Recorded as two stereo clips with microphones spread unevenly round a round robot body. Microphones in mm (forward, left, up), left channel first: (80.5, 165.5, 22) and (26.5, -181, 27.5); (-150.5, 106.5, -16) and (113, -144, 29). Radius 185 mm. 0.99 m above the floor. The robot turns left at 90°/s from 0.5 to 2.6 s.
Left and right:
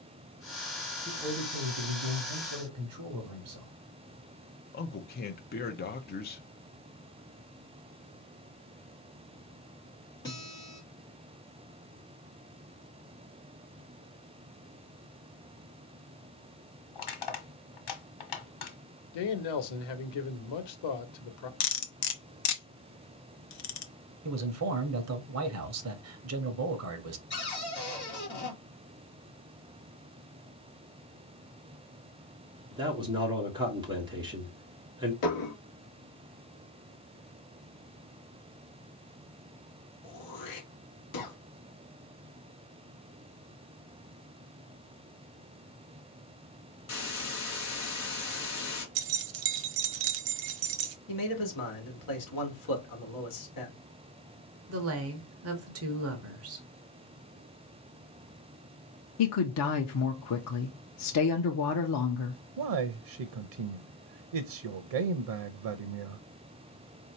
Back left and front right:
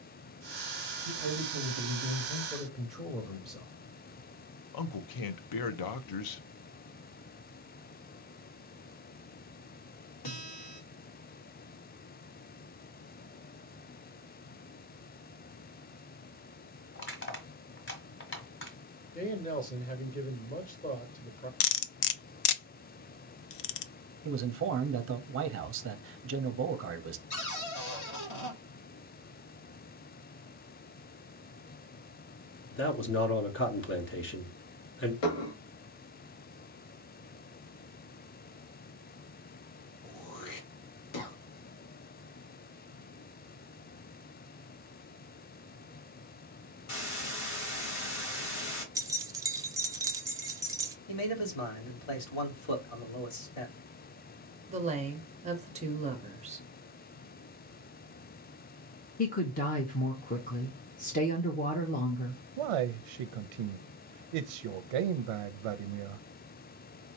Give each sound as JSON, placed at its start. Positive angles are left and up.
{"t": 1.1, "sound": "a man speaking", "azimuth_deg": -5, "distance_m": 1.2}
{"t": 4.7, "sound": "a man speaking", "azimuth_deg": 140, "distance_m": 0.6}
{"t": 10.2, "sound": "a guitar", "azimuth_deg": 160, "distance_m": 1.8}
{"t": 16.9, "sound": "crushing", "azimuth_deg": 75, "distance_m": 1.4}
{"t": 19.1, "sound": "a man speaking", "azimuth_deg": 70, "distance_m": 1.1}
{"t": 21.6, "sound": "cutlery clinking", "azimuth_deg": 130, "distance_m": 0.6}
{"t": 24.2, "sound": "a man speaking", "azimuth_deg": -90, "distance_m": 0.9}
{"t": 27.3, "sound": "a cupboard door", "azimuth_deg": 140, "distance_m": 2.0}
{"t": 32.7, "sound": "a man speaking", "azimuth_deg": -175, "distance_m": 1.3}
{"t": 35.2, "sound": "dishes clattering", "azimuth_deg": 115, "distance_m": 1.1}
{"t": 40.0, "sound": "throat clearing", "azimuth_deg": 120, "distance_m": 1.2}
{"t": 46.9, "sound": "a hiss", "azimuth_deg": 130, "distance_m": 3.0}
{"t": 49.0, "sound": "keys jangling", "azimuth_deg": -125, "distance_m": 0.7}
{"t": 51.1, "sound": "a man speaking", "azimuth_deg": 125, "distance_m": 1.6}
{"t": 54.7, "sound": "a woman speaking", "azimuth_deg": -115, "distance_m": 0.9}
{"t": 59.2, "sound": "a woman speaking", "azimuth_deg": 85, "distance_m": 0.7}
{"t": 62.6, "sound": "a man speaking", "azimuth_deg": -65, "distance_m": 0.5}